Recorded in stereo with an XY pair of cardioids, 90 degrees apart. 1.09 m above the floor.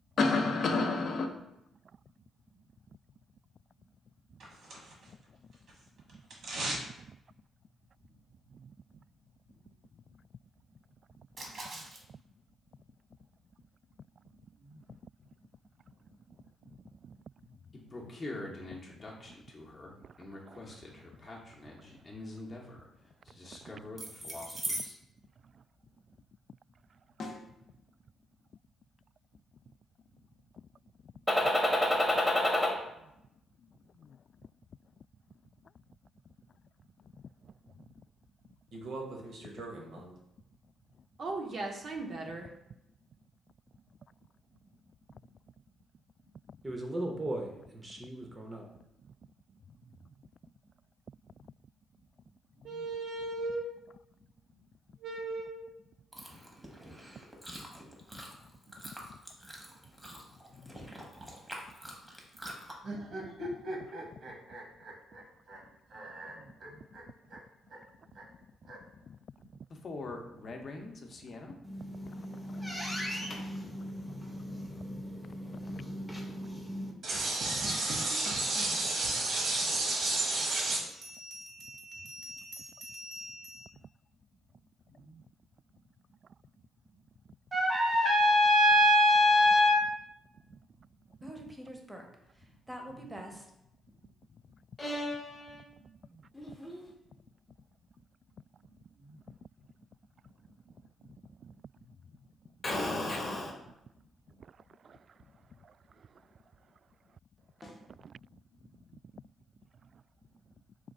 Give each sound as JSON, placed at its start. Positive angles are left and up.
{"t": 0.2, "sound": "a cough", "azimuth_deg": 60, "distance_m": 0.5}
{"t": 4.4, "sound": "tearing paper", "azimuth_deg": -70, "distance_m": 1.0}
{"t": 11.4, "sound": "a splash", "azimuth_deg": -50, "distance_m": 0.8}
{"t": 17.7, "sound": "a man speaking", "azimuth_deg": 30, "distance_m": 0.6}
{"t": 24.0, "sound": "keys jangling", "azimuth_deg": -30, "distance_m": 0.7}
{"t": 27.2, "sound": "a snare drum", "azimuth_deg": 65, "distance_m": 0.5}
{"t": 31.3, "sound": "a gunshot", "azimuth_deg": 5, "distance_m": 0.7}
{"t": 38.7, "sound": "a man speaking", "azimuth_deg": -70, "distance_m": 0.8}
{"t": 41.2, "sound": "a woman speaking", "azimuth_deg": -55, "distance_m": 0.5}
{"t": 46.6, "sound": "a man speaking", "azimuth_deg": -25, "distance_m": 0.5}
{"t": 52.6, "sound": "a squeak", "azimuth_deg": -70, "distance_m": 0.5}
{"t": 56.1, "sound": "chewing", "azimuth_deg": -15, "distance_m": 0.7}
{"t": 62.8, "sound": "laughter", "azimuth_deg": -65, "distance_m": 0.9}
{"t": 69.7, "sound": "a man speaking", "azimuth_deg": 45, "distance_m": 0.5}
{"t": 71.6, "sound": "a squeak", "azimuth_deg": 5, "distance_m": 0.6}
{"t": 77.0, "sound": "a bird", "azimuth_deg": -70, "distance_m": 0.9}
{"t": 80.9, "sound": "a bell", "azimuth_deg": -50, "distance_m": 0.6}
{"t": 87.5, "sound": "a trumpet", "azimuth_deg": -25, "distance_m": 0.6}
{"t": 91.2, "sound": "a woman speaking", "azimuth_deg": -15, "distance_m": 0.7}
{"t": 94.8, "sound": "a violin", "azimuth_deg": 35, "distance_m": 0.9}
{"t": 96.3, "sound": "a child speaking", "azimuth_deg": 5, "distance_m": 0.5}
{"t": 102.6, "sound": "an explosion", "azimuth_deg": 40, "distance_m": 0.7}
{"t": 107.6, "sound": "a snare drum", "azimuth_deg": 35, "distance_m": 0.7}